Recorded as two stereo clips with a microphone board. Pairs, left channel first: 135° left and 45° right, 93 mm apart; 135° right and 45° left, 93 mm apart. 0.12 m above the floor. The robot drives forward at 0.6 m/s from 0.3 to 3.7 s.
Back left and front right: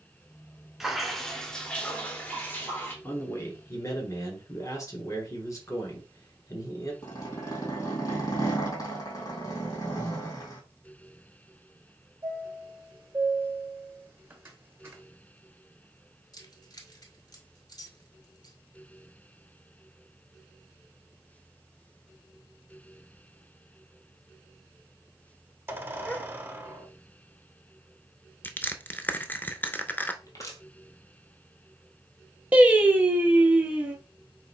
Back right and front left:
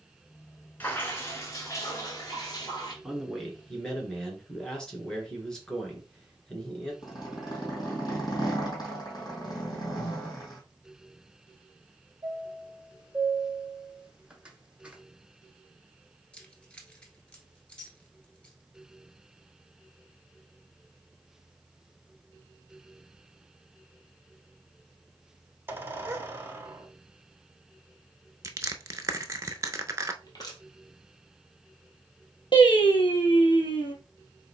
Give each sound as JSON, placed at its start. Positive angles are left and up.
{"t": 0.8, "sound": "dripping", "azimuth_deg": -125, "distance_m": 1.2}
{"t": 3.0, "sound": "a man speaking", "azimuth_deg": 135, "distance_m": 1.5}
{"t": 7.0, "sound": "a zipper", "azimuth_deg": -175, "distance_m": 3.0}
{"t": 12.2, "sound": "a chime", "azimuth_deg": -20, "distance_m": 1.3}
{"t": 16.3, "sound": "keys jangling", "azimuth_deg": 150, "distance_m": 1.1}
{"t": 23.2, "sound": "a squeak", "azimuth_deg": 0, "distance_m": 0.9}
{"t": 26.1, "sound": "a gasp", "azimuth_deg": 75, "distance_m": 0.6}
{"t": 28.4, "sound": "crushing", "azimuth_deg": 75, "distance_m": 0.6}
{"t": 30.3, "sound": "crushing", "azimuth_deg": -175, "distance_m": 1.5}
{"t": 32.5, "sound": "singing", "azimuth_deg": -115, "distance_m": 1.4}